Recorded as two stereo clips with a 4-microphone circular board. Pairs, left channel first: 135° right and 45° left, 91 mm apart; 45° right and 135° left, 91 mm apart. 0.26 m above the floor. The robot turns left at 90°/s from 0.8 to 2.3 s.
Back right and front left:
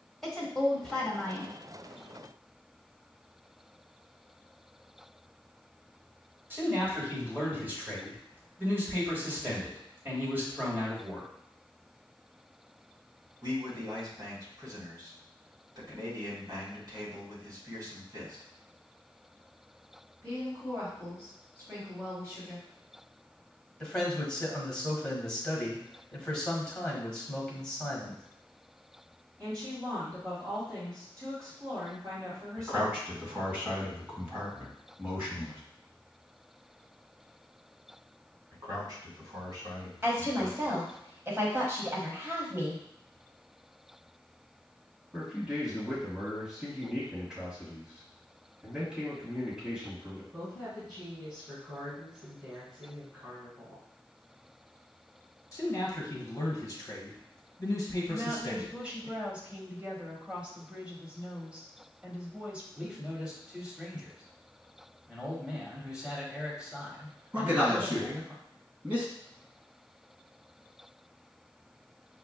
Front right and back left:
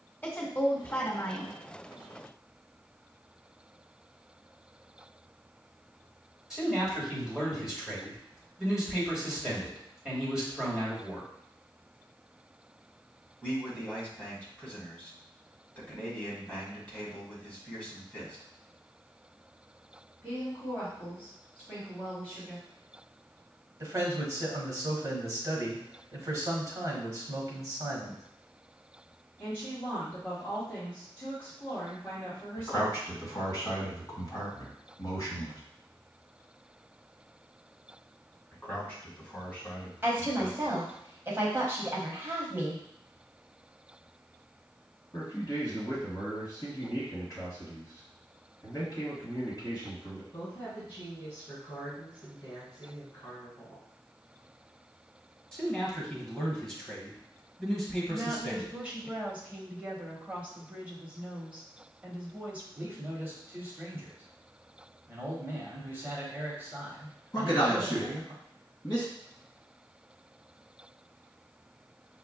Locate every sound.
0.2 s a woman speaking: 60° right, 1.5 m; by 1.6 s 125° right, 1.5 m
6.5 s a man speaking: 65° left, 1.5 m
13.4 s a man speaking: 25° left, 1.7 m
20.2 s a woman speaking: 15° left, 1.9 m
23.8 s a man speaking: 150° left, 1.1 m
29.4 s a woman speaking: 10° left, 1.8 m
32.6 s a man speaking: 15° right, 1.9 m
38.5 s a man speaking: 20° left, 1.8 m
40.0 s a woman speaking: 90° left, 1.2 m
45.1 s a man speaking: 35° right, 1.8 m
50.3 s a woman speaking: 10° right, 1.8 m
55.5 s a man speaking: 125° right, 1.4 m
58.1 s a woman speaking: 95° left, 0.9 m
62.8 s a man speaking: 115° left, 1.0 m
67.3 s a man speaking: 20° right, 2 m